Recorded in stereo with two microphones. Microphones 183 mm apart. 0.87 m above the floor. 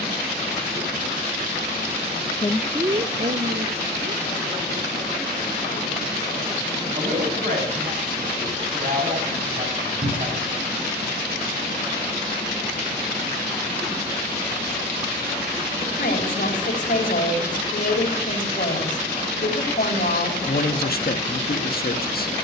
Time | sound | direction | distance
2.4 | a woman speaking | 30° left (ahead or behind) | 0.5 m
7.0 | a woman speaking | 50° right (ahead or behind) | 7 m
10.0 | a cupboard door | 50° right (ahead or behind) | 5 m
15.8 | a woman speaking | 50° left (ahead or behind) | 4.5 m
20.5 | a man speaking | 55° left (ahead or behind) | 1.3 m